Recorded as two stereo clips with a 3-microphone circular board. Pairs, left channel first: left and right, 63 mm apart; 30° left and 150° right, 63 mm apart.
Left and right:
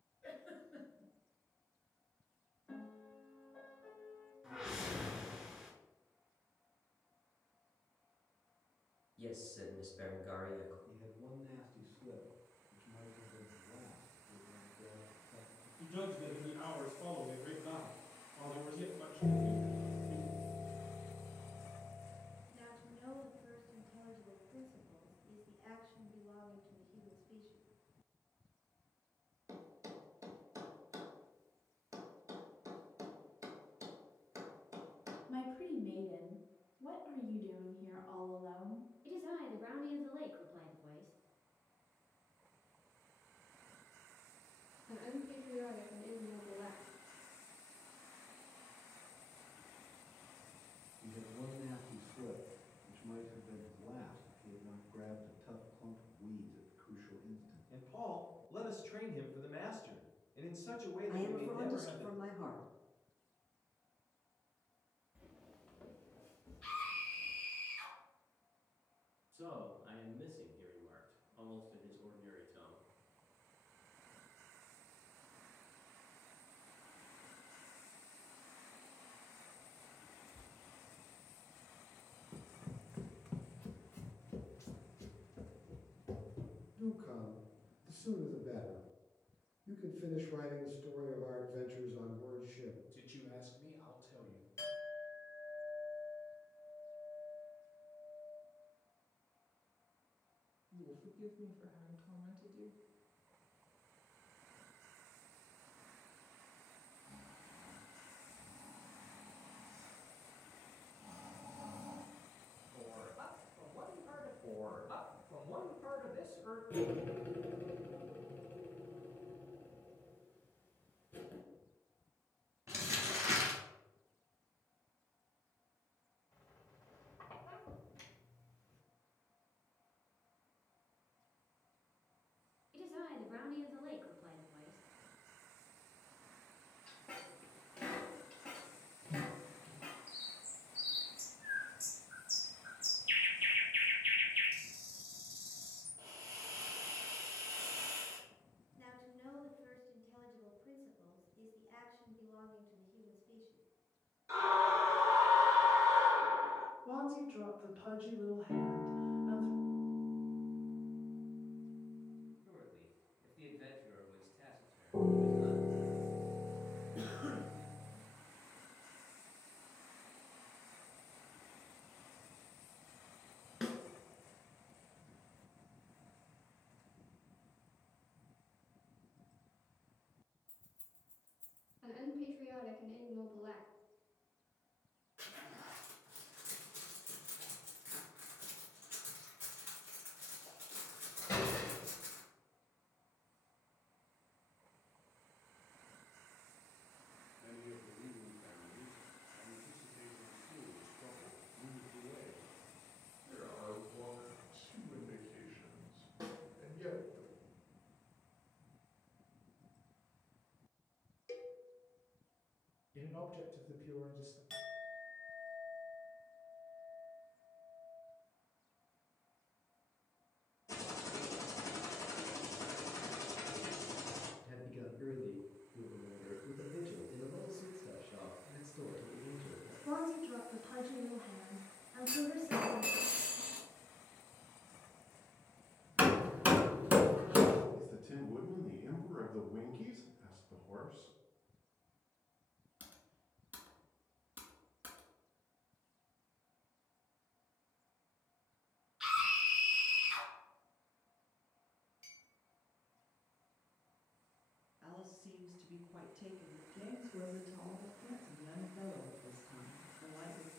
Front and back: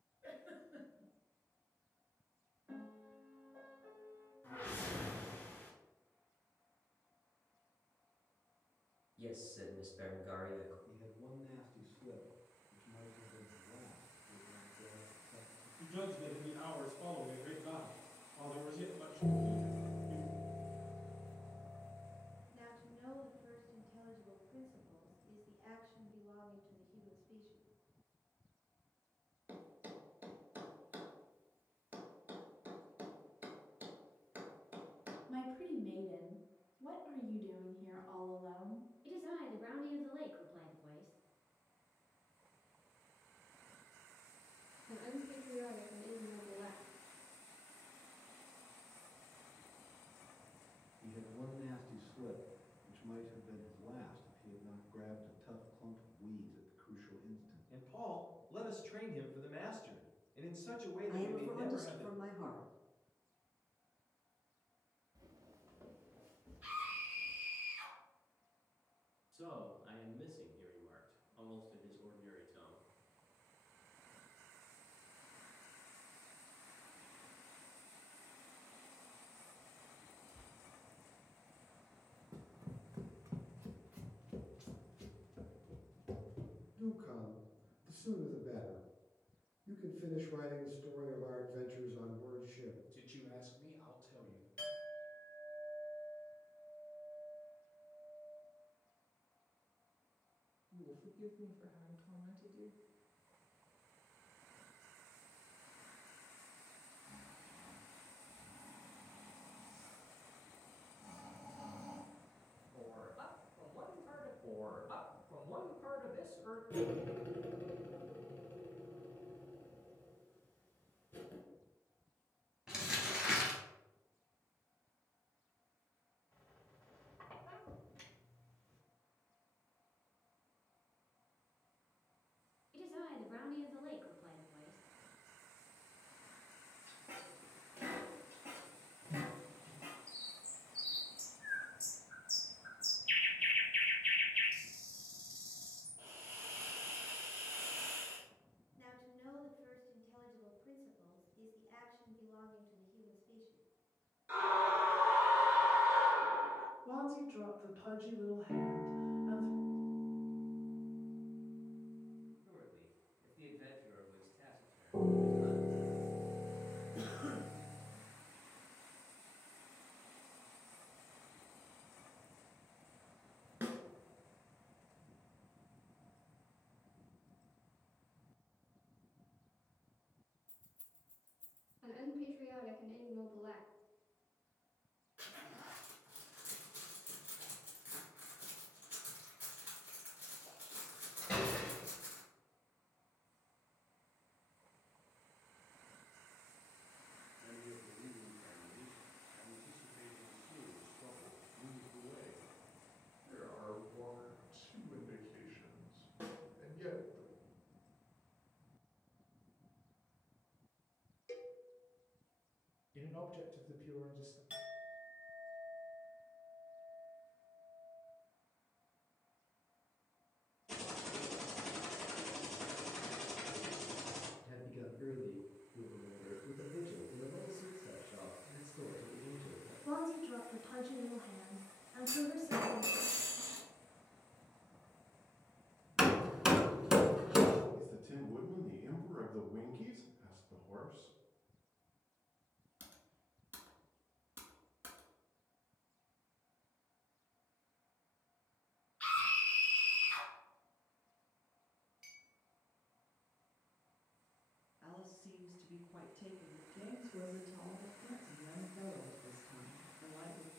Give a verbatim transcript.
Yes, said Miss Berengaria. He had one nasty slip, which might have been his last. He judged that in the hours following a great battle, while there was yet much confusion. Now, to know the first intelligible principles is the action belonging to the human species. My pretty maiden, what are you doing here all alone? It is I, the Brownie of the lake, replied the voice. An unpatriotic and ignoble act. He had one nasty slip, which might have been his last if he had not grabbed a tough clump of weeds at the crucial instant. And Paul, let us train him for the master, and in such a way that I he may never have from my heart. So, I am missing, he remarked, almost in his ordinary tone. Do come. The sooner the better. You can finish writing the story of our adventures on board ship. Did you ask me? I'll tell you. You will forgive me for having tormented you? Or up from one part of or up from one part of this earth. Brownie of the lake, replied a voice. Now, to know the first intelligible principles is the action belonging to the human species. Lonzy dropped the pudgy little hand and the adventurer was taciturn. An unpatriotic and ignoble act. Many of the leading families anticipating serious trouble moved away. There are one or two indications, and yet the in an object of the pure understanding. Had begun early, you'll remember, with a vigil in the little sweet shop next door to the angel. Lonzy dropped the pudgy little hand and threw herself in. Is the Tin Woodman the Emperor of the Winkies? Asked the horse. Alice seems to be quite taken with James was a tall but handsome young fellow at this time. The light was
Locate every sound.
0.2 s a giggle: 160° left, 1.7 m
2.7 s a piano: 155° left, 1.0 m
4.4 s a whoosh: 15° right, 0.7 m
9.2 s a man speaking: 170° left, 1.9 m
10.8 s a man speaking: 50° right, 2.0 m
15.8 s a man speaking: 130° left, 1.2 m
19.2 s a piano: 50° left, 0.8 m
22.5 s a woman speaking: 170° left, 1.6 m
29.5 s a thud: 95° right, 0.6 m
35.3 s a woman speaking: 125° left, 1.9 m
39.0 s a woman speaking: 75° right, 1.6 m
44.9 s a woman speaking: 55° left, 1.5 m
51.0 s a man speaking: 80° right, 1.9 m
57.7 s a man speaking: 100° left, 1.6 m
61.1 s a woman speaking: 145° left, 1.3 m
65.2 s footsteps: 155° right, 0.6 m; by 67.4 s 135° left, 2 m
66.6 s a scream: 150° left, 1.9 m
69.3 s a man speaking: 70° right, 1.4 m
80.3 s tearing paper: 105° left, 1.1 m
82.3 s running footsteps: 125° right, 0.6 m; by 86.5 s 120° left, 2.5 m
86.8 s a man speaking: 170° right, 1.7 m
92.9 s a man speaking: 85° left, 1.8 m
94.6 s a clink: 95° left, 1.1 m
100.7 s a woman speaking: 135° right, 1.1 m
107.1 s snoring: 65° right, 1.6 m
112.7 s a man speaking: 50° right, 1.4 m
114.4 s a man speaking: 70° left, 1.6 m
116.7 s cutlery clinking: 60° left, 0.9 m
122.7 s crumpling: 70° right, 1.3 m
126.3 s a squeak: 110° left, 2.0 m
132.7 s a woman speaking: 30° right, 1.1 m
136.9 s a squeak: 160° left, 0.8 m
140.1 s a bird: 35° right, 0.8 m
146.0 s a hiss: 100° right, 1.0 m
148.8 s a woman speaking: 70° left, 1.3 m
154.3 s a scream: 100° right, 1.6 m
156.8 s a woman speaking: 130° right, 1.6 m
158.5 s a guitar: 75° right, 1.2 m
162.4 s a man speaking: 175° left, 1.7 m
164.9 s a piano: 105° right, 1.3 m
166.9 s a cough: 115° right, 1.2 m
173.6 s a snare drum: 175° right, 0.6 m
180.5 s keys jangling: 65° left, 1.0 m
181.8 s a woman speaking: 140° right, 1.6 m
185.2 s a zipper: 105° right, 1.7 m
191.2 s a door slam: 105° left, 1.9 m
197.4 s a man speaking: 100° left, 1.6 m
203.3 s a man speaking: 85° left, 1.5 m
206.2 s a snare drum: 90° right, 2.0 m
211.3 s a cowbell: 60° left, 0.6 m
212.9 s a man speaking: 90° left, 1.8 m
214.5 s a clink: 170° left, 0.8 m
220.7 s typing on a keyboard: 115° left, 1.1 m
224.4 s a man speaking: 10° left, 1.3 m
229.8 s a woman speaking: 60° right, 1.1 m
232.1 s a clunk: 160° right, 0.7 m
236.0 s hammering: 80° right, 0.6 m
237.7 s a man speaking: 170° right, 1.6 m
242.8 s typing on a keyboard: 125° right, 0.8 m
249.0 s a scream: 15° right, 1.5 m
252.0 s a clink: 70° right, 1.7 m
254.8 s a woman speaking: 25° right, 1.8 m
256.7 s a woman speaking: 75° left, 1.0 m